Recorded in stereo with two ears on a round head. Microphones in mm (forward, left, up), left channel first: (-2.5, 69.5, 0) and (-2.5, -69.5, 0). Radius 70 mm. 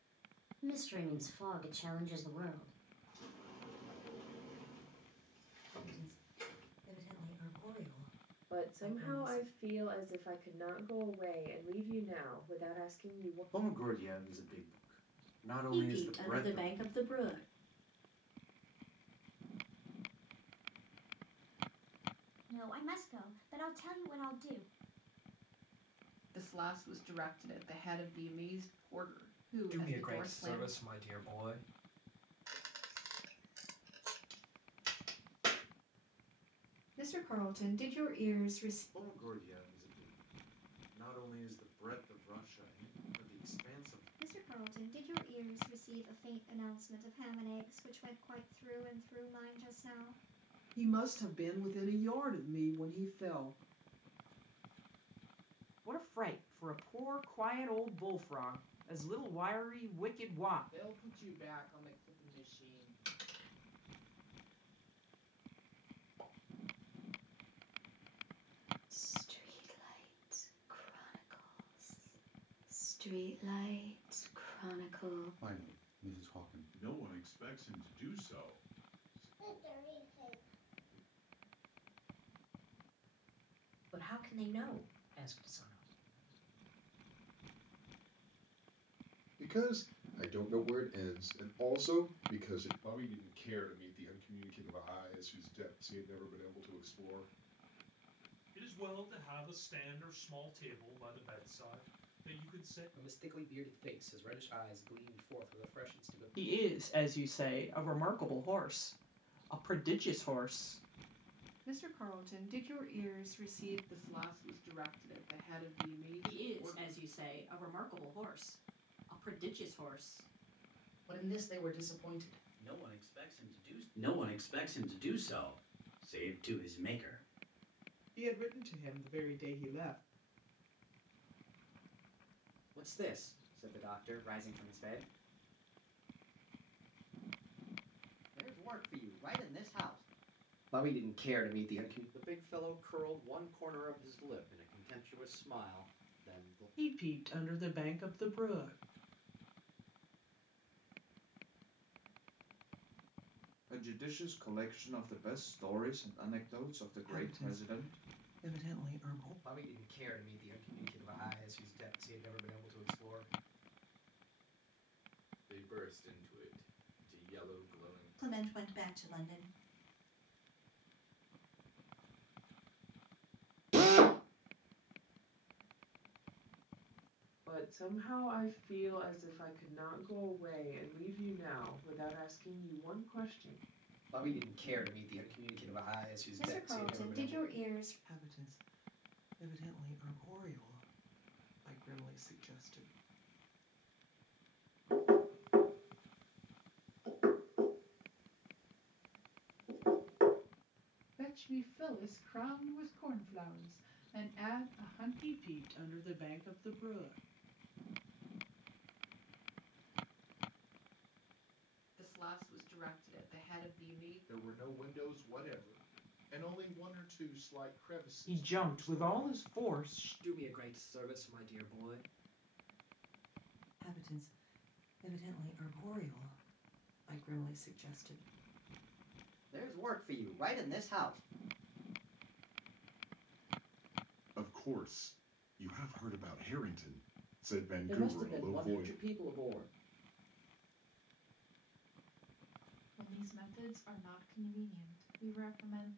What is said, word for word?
Mystery means fog, it challenges the world. It's evidently arboreal. But somehow I feel as if I could not go away and leave you now without asking you what... Home of Gurdjieff is a big book. Not only he is the breadth under the bank of, of the brook. No, I must go, but I'll tell you what I'll do. This last was directed at the head of the amazed porter, who, do me a great service, my dear boy. Mister Carlton, did your ears receive... Home of Gurdjieff is a big book. Not only is the breadth of Russia in it, but the expanse of... Mister Carlton, did your ears receive a faint announcement of ham and eggs, which went quite through and through mine just now? He must have been within a yard of me when he fell. What a fright for a poor, quiet old bullfrog. As little wiry, wicked wop. They'll put you back on the clipping machine. Streetlight Chronicles. Streetlight Chronicle. Finally, Missus Hawkins. No one expects him to do so. But how can they know? Asked Asano. Because I don't know where it ends, and also because it... Bobby didn't care to meet the uncommunicative eyes whose depths he had never been able to explore. It is well to have a stand or small table by the bedside that you could sit... From his thickly bearded face, his reddish eyes gleamed forth with a fresh instability. He is, as you say, a remarkable horse. A prodigious horse. Mister Carlton, did your ears receive... This last was directed at the head of the amazing... He is, as you say, a remarkable horse. A prodigious horse. But in this they were disappointed. No one expects him to do... No one expects him to do so, save to his maker. He had written to him the very day he left. What's this? Said the doctor, rising from his bed. There's work for you, right in this house. Bobby didn't care to meet the uncommunicative... The big fellow curled one corner of his lip in a contemptuous smile, then... He peeped under the bank of the brook. A judicious collection of the best stories and anecdotes of the great president. Evidently herbal. Bobby didn't care to meet the uncommunicative eyes whose depths he had never been able to explore. They burst into it, into yellow glowing... Clement went back to London. But somehow I feel as if I could not go away and leave you now without asking you one question. Bobby didn't care to meet the uncommunicative eyes whose Mister Carlton, did your ears... Habitants, evidently arboreal, I grimly suggested. Fetch me Phyllis crowned with cornflowers, and add a hunt... He peeped under the bank of the brook. This last was directed at the head of the amazing... There were no windows whatever, and only one or two slight crevices. He jumped with all his force. Do me a great service, my dear boy. Habitants, evidently arboreal, I grimly suggested. There's work for you, right in this house. Of course. You have heard about Harrington, said Vancouver. There must have been one hundred people aboard. When these methods are not convenient, we recommend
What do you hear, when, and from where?
0.6 s a woman speaking: 20° right (ahead or behind), 1.0 m
3.1 s a sliding door: 25° left (ahead or behind), 1.8 m
5.7 s a woman speaking: 20° right (ahead or behind), 1.8 m
8.5 s a woman speaking: 45° right (ahead or behind), 0.9 m
13.5 s a man speaking: 30° left (ahead or behind), 1.2 m
15.7 s a woman speaking: 30° left (ahead or behind), 1.2 m
22.5 s a woman speaking: 15° right (ahead or behind), 0.8 m
26.3 s a woman speaking: 25° right (ahead or behind), 0.8 m
29.7 s a man speaking: 25° left (ahead or behind), 1.9 m
32.5 s a squeak: 20° right (ahead or behind), 0.5 m
34.3 s a crack: 25° right (ahead or behind), 1.1 m
37.0 s a woman speaking: 40° left (ahead or behind), 1.3 m
38.9 s a man speaking: 30° left (ahead or behind), 1.7 m
44.2 s a woman speaking: 30° right (ahead or behind), 0.7 m
50.8 s a woman speaking: 15° right (ahead or behind), 0.7 m
55.9 s a woman speaking: 5° left (ahead or behind), 0.6 m
60.7 s a woman speaking: 30° left (ahead or behind), 1.5 m
63.0 s a dropped coin: 30° left (ahead or behind), 1.4 m
66.2 s a pop: centre (ahead or behind), 1.3 m
68.9 s whispering: 25° right (ahead or behind), 1.8 m
75.4 s a man speaking: 35° right (ahead or behind), 0.8 m
76.7 s a man speaking: 30° left (ahead or behind), 1.5 m
79.4 s a child speaking: 40° left (ahead or behind), 1.7 m
83.9 s a man speaking: centre (ahead or behind), 1.7 m
89.4 s a man speaking: 30° right (ahead or behind), 0.9 m
92.8 s a man speaking: 45° left (ahead or behind), 1.7 m
98.5 s a man speaking: 20° right (ahead or behind), 1.9 m
103.0 s a man speaking: 45° right (ahead or behind), 1.0 m
106.4 s a woman speaking: 25° left (ahead or behind), 0.6 m
111.7 s a woman speaking: 10° right (ahead or behind), 0.6 m
113.9 s a woman speaking: 20° right (ahead or behind), 0.8 m
116.2 s a woman speaking: 20° right (ahead or behind), 1.7 m
121.1 s a man speaking: 35° left (ahead or behind), 2.0 m
122.6 s a man speaking: 5° right (ahead or behind), 1.9 m
124.0 s a man speaking: 45° left (ahead or behind), 1.3 m
128.2 s a woman speaking: 40° right (ahead or behind), 1.2 m
132.8 s a man speaking: 35° right (ahead or behind), 1.0 m
138.3 s a man speaking: 5° right (ahead or behind), 0.8 m
140.7 s a man speaking: 20° right (ahead or behind), 0.6 m
142.1 s a man speaking: 40° right (ahead or behind), 0.8 m
146.8 s a woman speaking: centre (ahead or behind), 0.8 m
153.7 s a man speaking: 25° right (ahead or behind), 0.6 m
157.1 s a woman speaking: 5° right (ahead or behind), 0.6 m
159.4 s a man speaking: 15° right (ahead or behind), 1.9 m
165.5 s a man speaking: 10° right (ahead or behind), 1.5 m
168.2 s a woman speaking: 55° left (ahead or behind), 1.4 m
173.7 s a drill: 45° right (ahead or behind), 0.6 m
177.5 s a woman speaking: 30° left (ahead or behind), 1.5 m
184.1 s a man speaking: 25° right (ahead or behind), 1.4 m
186.4 s a woman speaking: 20° left (ahead or behind), 1.5 m
188.1 s a woman speaking: centre (ahead or behind), 1.1 m
194.9 s knocking: 55° right (ahead or behind), 0.8 m
201.2 s a woman speaking: 20° left (ahead or behind), 1.2 m
205.2 s a woman speaking: 40° right (ahead or behind), 1.2 m
212.0 s a woman speaking: 35° left (ahead or behind), 2 m
214.3 s a man speaking: 20° left (ahead or behind), 1.4 m
218.3 s a woman speaking: 10° left (ahead or behind), 0.6 m
220.2 s a man speaking: 35° right (ahead or behind), 0.8 m
223.8 s a woman speaking: 15° left (ahead or behind), 0.9 m
229.5 s a man speaking: 20° right (ahead or behind), 0.9 m
234.4 s a man speaking: 15° right (ahead or behind), 0.9 m
237.9 s a woman speaking: 25° right (ahead or behind), 1.0 m
243.0 s a woman speaking: 20° left (ahead or behind), 1.2 m